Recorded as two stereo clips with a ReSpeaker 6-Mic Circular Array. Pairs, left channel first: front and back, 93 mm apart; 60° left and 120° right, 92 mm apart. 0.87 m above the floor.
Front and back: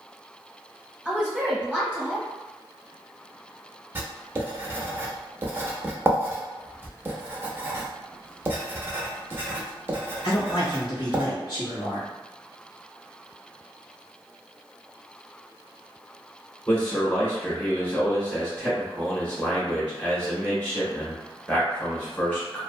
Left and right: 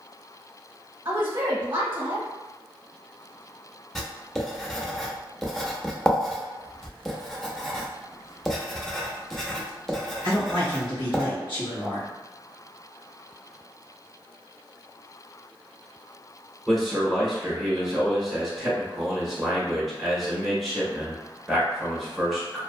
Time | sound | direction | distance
1.1 | a woman speaking | 85° right | 0.9 m
4.0 | writing | 140° left | 0.6 m
10.2 | a man speaking | 40° left | 1.2 m
16.7 | a man speaking | 35° right | 0.8 m